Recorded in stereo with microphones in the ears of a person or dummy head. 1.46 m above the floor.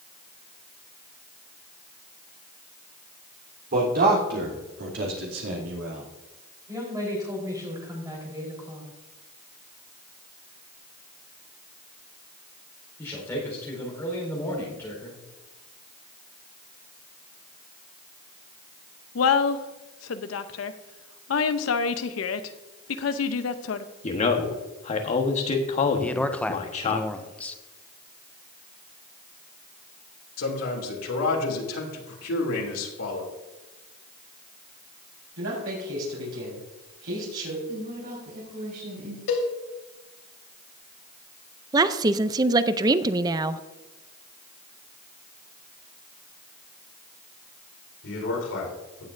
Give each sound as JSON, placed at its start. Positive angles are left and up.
{"t": 3.7, "sound": "a man speaking", "side_deg": -45, "distance_m": 3.5}
{"t": 6.7, "sound": "a woman speaking", "side_deg": -15, "distance_m": 4.0}
{"t": 13.0, "sound": "a man speaking", "side_deg": 15, "distance_m": 4.5}
{"t": 19.1, "sound": "a woman speaking", "side_deg": 70, "distance_m": 0.8}
{"t": 24.0, "sound": "a man speaking", "side_deg": 35, "distance_m": 1.3}
{"t": 26.0, "sound": "a man speaking", "side_deg": 5, "distance_m": 0.8}
{"t": 30.4, "sound": "a man speaking", "side_deg": 85, "distance_m": 2.5}
{"t": 35.4, "sound": "a man speaking", "side_deg": -85, "distance_m": 4.5}
{"t": 37.7, "sound": "a woman speaking", "side_deg": -55, "distance_m": 5.0}
{"t": 39.3, "sound": "a cowbell", "side_deg": 60, "distance_m": 2.5}
{"t": 41.7, "sound": "a woman speaking", "side_deg": -25, "distance_m": 0.6}
{"t": 48.0, "sound": "a man speaking", "side_deg": 85, "distance_m": 4.5}